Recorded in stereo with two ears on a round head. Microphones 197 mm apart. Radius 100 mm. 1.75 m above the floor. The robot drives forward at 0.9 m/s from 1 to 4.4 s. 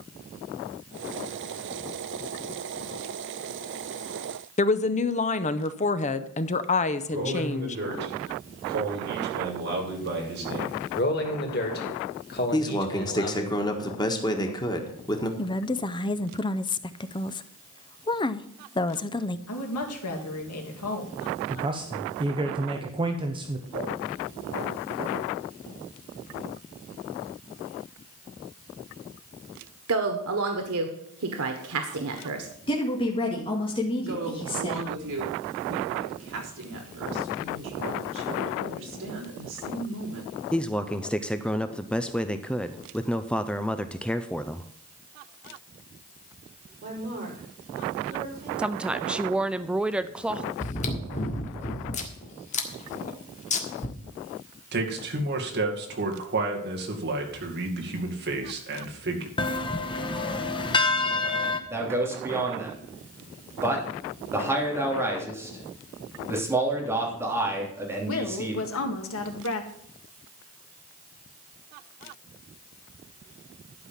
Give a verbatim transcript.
There was a new line on her forehead, and her eyes had Rolling changed. In the dirt, calling each man loudly by his name. Rolling in the dirt, calling These walking sticks had grown up the best way they could, with no... He rubbed his eyes and put on his spectacles. Why? Those are the late... I would much rather remain at home. Accustomed, eager to make acquaintance with... Go, along with you, he cried, casting at hers. Dinner will be ready almost immediately, Go, he said. Along with you, he cried, casting at hers. She didn't understand at the same moment. These walking sticks had grown up the best way they could, with no father or mother to care for them. Why, Mark? Sometimes she wore an embroidered cloth. Takes two more steps toward quietness of light to read the human face and figure. Thou goest beyond them, but the higher thou risest, the smaller doth the eye of envy see. Will was almost out of breath.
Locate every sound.
4.6 s a woman speaking: 35° left (ahead or behind), 0.7 m
7.1 s a man speaking: 50° right (ahead or behind), 5.5 m
10.9 s a man speaking: 45° left (ahead or behind), 2.5 m
12.5 s a man speaking: 20° left (ahead or behind), 1.3 m
15.4 s a woman speaking: 20° left (ahead or behind), 0.5 m
19.5 s a woman speaking: 85° left, 3 m
21.5 s a man speaking: 25° right (ahead or behind), 1.0 m
23.7 s a pop: 30° right (ahead or behind), 5.5 m
29.9 s a woman speaking: 65° right (ahead or behind), 1.4 m
32.7 s a woman speaking: 25° left (ahead or behind), 2 m
34.1 s a woman speaking: 65° right (ahead or behind), 4 m
40.5 s a man speaking: 5° left (ahead or behind), 0.5 m
46.8 s a woman speaking: 45° right (ahead or behind), 8 m
48.6 s a woman speaking: 5° right (ahead or behind), 0.5 m
50.6 s chewing: 35° left (ahead or behind), 1.7 m
54.7 s a man speaking: 50° right (ahead or behind), 2.5 m
59.4 s a bell: 20° left (ahead or behind), 0.8 m
61.7 s a man speaking: 10° right (ahead or behind), 3.5 m
68.0 s a woman speaking: 70° left (ahead or behind), 1.8 m